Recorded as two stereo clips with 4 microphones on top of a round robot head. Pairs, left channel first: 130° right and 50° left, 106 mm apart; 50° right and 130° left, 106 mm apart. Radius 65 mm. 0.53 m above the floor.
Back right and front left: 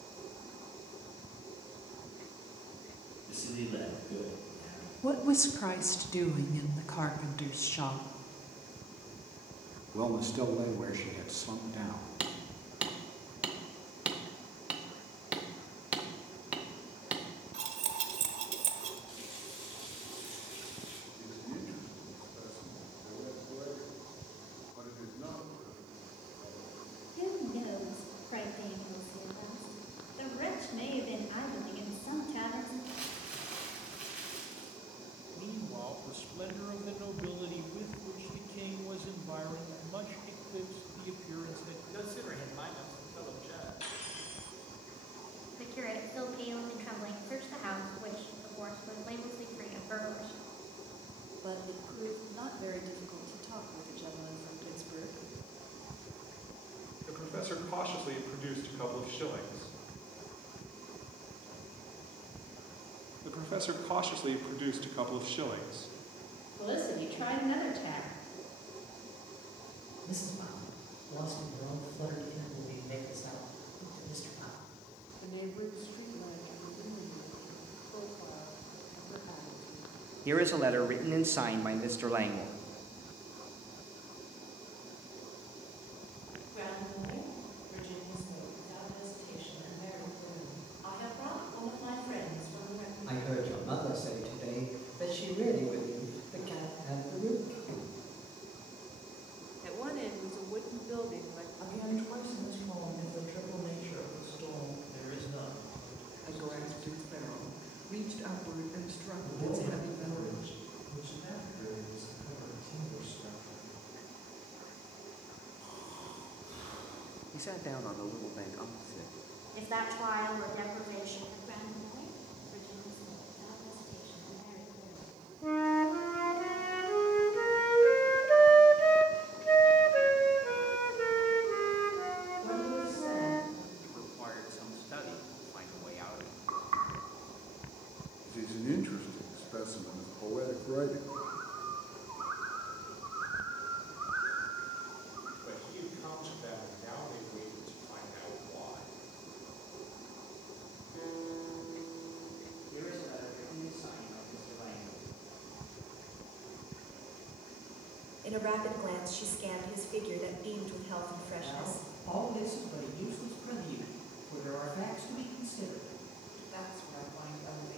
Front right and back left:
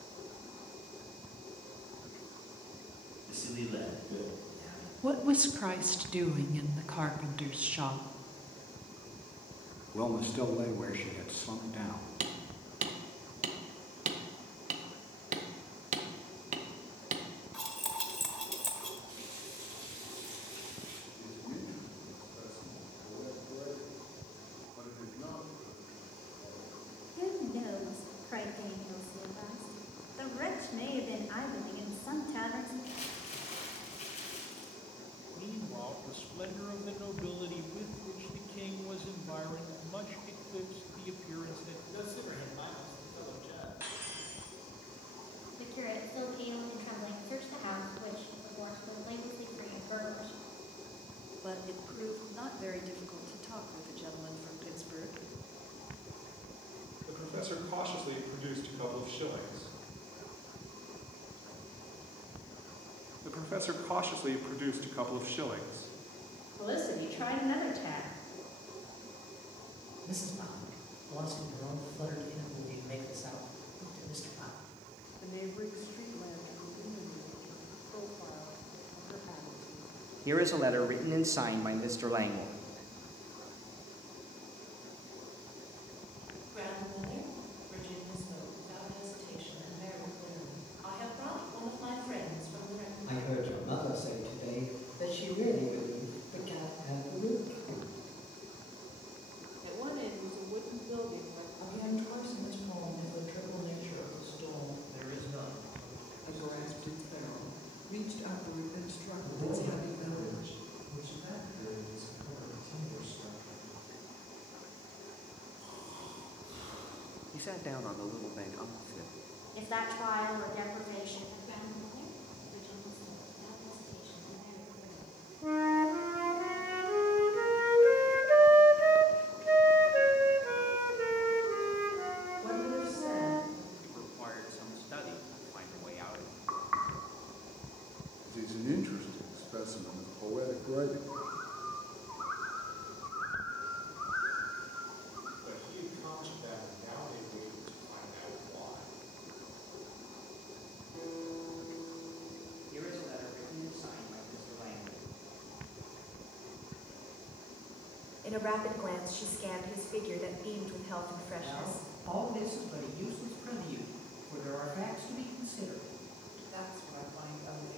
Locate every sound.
3.3 s a man speaking: 155° right, 4 m
5.0 s a woman speaking: 165° right, 0.7 m
9.9 s a man speaking: 15° left, 0.9 m
12.2 s hammering: 130° left, 0.7 m
17.5 s cutlery clinking: 35° left, 1.4 m
19.1 s a running tap: 170° right, 4 m
21.1 s a man speaking: 15° right, 1.4 m
27.2 s a woman speaking: 115° right, 1.4 m
32.8 s crumpling: 30° right, 2.5 m
35.4 s a man speaking: 15° left, 0.8 m
41.9 s a man speaking: 45° right, 1.6 m
43.8 s cutlery clinking: 160° right, 2.5 m
45.6 s a woman speaking: 45° right, 1.8 m
51.4 s a woman speaking: 45° left, 1.1 m
57.1 s a man speaking: 155° left, 1.8 m
63.2 s a man speaking: 65° left, 0.9 m
66.6 s a woman speaking: 100° right, 1.9 m
70.0 s a man speaking: 140° right, 3 m
75.2 s a woman speaking: 100° right, 1.1 m
80.2 s a man speaking: 100° left, 0.7 m
86.5 s a woman speaking: 140° right, 3.5 m
93.1 s a man speaking: 45° right, 2 m
97.4 s a squeak: 135° right, 2.5 m
99.6 s a woman speaking: 140° left, 1.3 m
101.6 s a woman speaking: 60° right, 2.5 m
104.9 s a man speaking: 170° right, 3 m
106.2 s a woman speaking: 25° right, 1.8 m
109.2 s a man speaking: straight behind, 3 m
115.6 s snoring: 170° left, 3.5 m
117.3 s a man speaking: 105° right, 0.7 m
119.5 s a woman speaking: 5° right, 1.8 m
121.5 s a woman speaking: 55° right, 1.6 m
125.4 s a flute: 170° left, 0.9 m
132.4 s a woman speaking: 140° right, 3 m
133.8 s a man speaking: 95° right, 1.0 m
136.5 s knocking: 45° left, 1.1 m
138.3 s a man speaking: 175° left, 0.7 m
141.1 s a bird: 15° left, 1.0 m
145.4 s a man speaking: 175° left, 3 m
150.9 s a guitar: 165° right, 3 m
152.7 s a man speaking: 160° right, 1.4 m
158.2 s a woman speaking: 25° left, 1.7 m
161.4 s a man speaking: 155° right, 3 m
166.5 s a woman speaking: 175° right, 3 m